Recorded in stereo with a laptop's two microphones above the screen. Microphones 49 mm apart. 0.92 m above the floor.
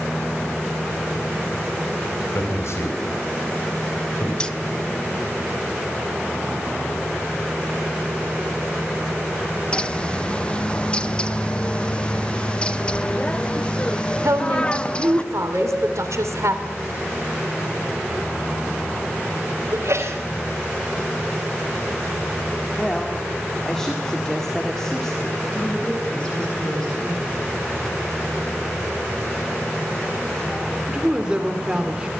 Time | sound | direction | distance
2.3 | a man speaking | 65° left (ahead or behind) | 4.5 m
4.4 | keys jangling | 20° left (ahead or behind) | 0.9 m
9.7 | a bird | 20° left (ahead or behind) | 0.6 m
14.2 | a woman speaking | 80° right | 3 m
15.6 | a cowbell | 55° left (ahead or behind) | 6.5 m
19.7 | a sneeze | 70° right (ahead or behind) | 3.5 m
22.8 | a woman speaking | 10° left (ahead or behind) | 1.9 m
25.5 | a woman speaking | 15° left (ahead or behind) | 6.5 m
30.9 | a woman speaking | 20° right (ahead or behind) | 2 m